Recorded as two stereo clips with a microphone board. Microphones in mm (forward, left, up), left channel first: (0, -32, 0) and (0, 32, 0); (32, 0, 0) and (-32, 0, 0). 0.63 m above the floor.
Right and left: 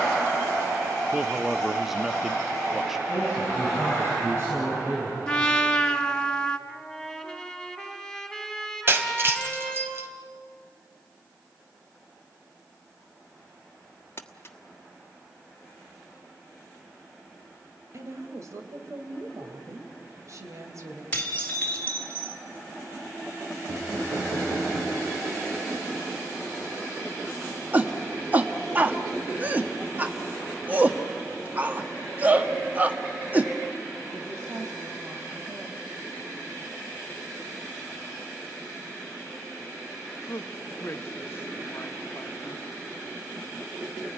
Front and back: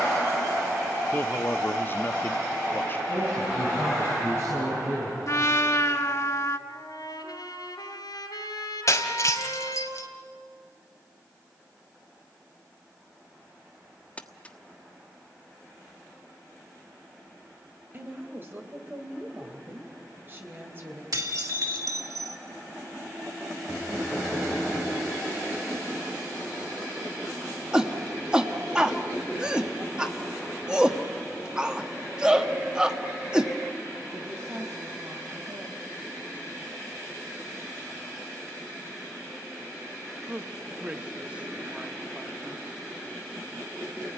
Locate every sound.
1.1 s a man speaking: 10° left, 0.7 m
3.1 s a man speaking: 140° left, 7 m
5.3 s a trumpet: 20° right, 1.5 m
6.7 s a trumpet: 5° right, 4 m
8.9 s breaking glass: 35° left, 2 m
14.2 s crumpling: 60° right, 1.3 m
17.9 s a woman speaking: 125° left, 3.5 m
21.1 s dishes clattering: 155° right, 2.5 m
23.7 s knocking: 90° left, 4 m
27.7 s a shout: 115° left, 1.2 m
34.1 s a woman speaking: 135° left, 3.5 m
40.3 s a man speaking: 120° right, 1.2 m